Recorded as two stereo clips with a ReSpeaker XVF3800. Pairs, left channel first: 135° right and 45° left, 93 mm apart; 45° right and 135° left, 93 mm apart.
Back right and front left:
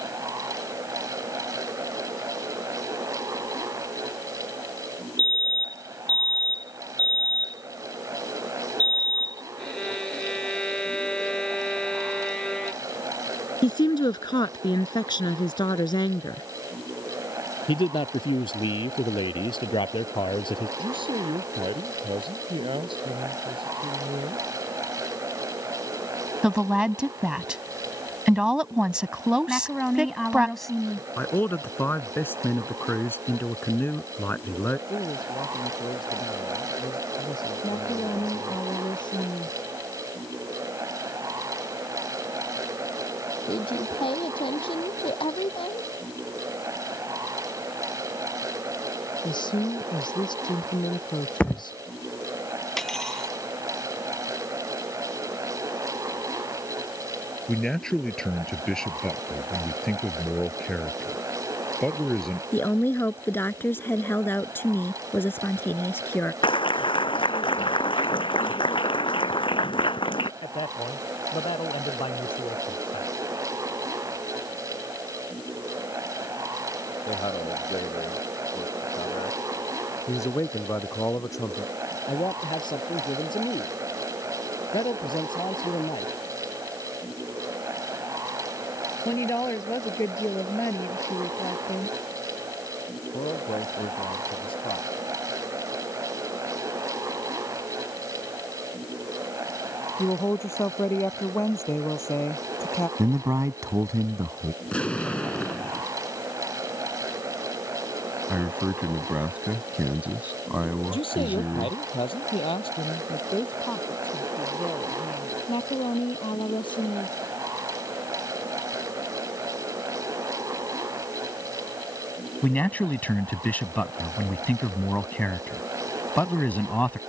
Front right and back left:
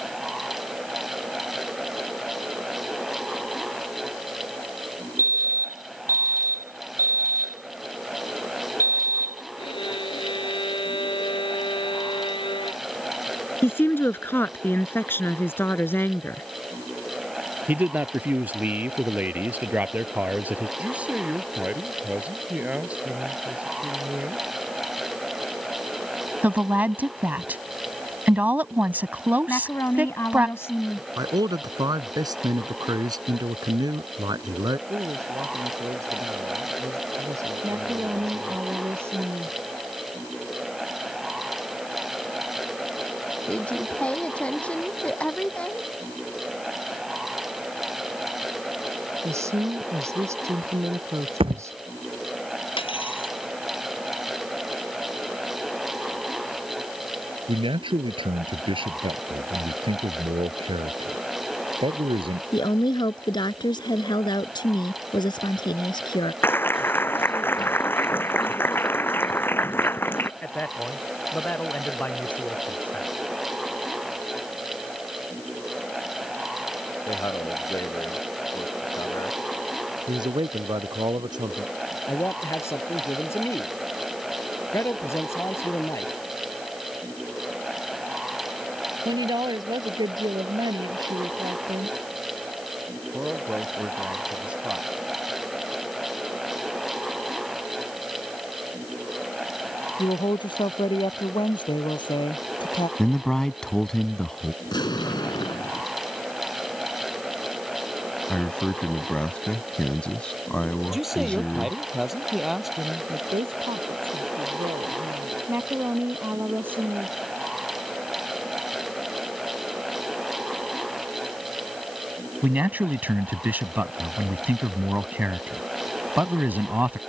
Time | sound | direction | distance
5.2 | a fire alarm | 160° left | ?
9.6 | a violin | 55° right | ?
13.6 | a woman speaking | 110° right | ?
17.7 | a man speaking | 155° right | ?
20.8 | a man speaking | 60° left | ?
26.4 | a woman speaking | 110° left | ?
29.5 | a woman speaking | 50° right | ?
31.2 | a man speaking | 165° left | ?
34.9 | a man speaking | 170° right | ?
37.6 | a woman speaking | 165° right | ?
43.5 | a woman speaking | 125° right | ?
49.2 | a woman speaking | 165° right | ?
51.4 | a thud | 150° left | ?
52.8 | cutlery clinking | 50° right | ?
57.5 | a man speaking | 145° left | ?
62.5 | a woman speaking | 70° right | ?
66.4 | a clap | 110° right | ?
70.4 | a man speaking | 120° right | ?
77.1 | a man speaking | 100° right | ?
80.1 | a man speaking | 170° left | ?
82.1 | a man speaking | 105° right | ?
89.0 | a woman speaking | 175° left | ?
93.1 | a man speaking | 145° right | ?
100.0 | a woman speaking | 75° right | ?
103.0 | a man speaking | 35° left | ?
104.6 | an explosion | 60° right | ?
108.3 | a man speaking | 10° left | ?
110.9 | a man speaking | 140° right | ?
113.3 | a woman speaking | 150° left | ?
115.5 | a woman speaking | 155° right | ?
122.4 | a man speaking | straight behind | ?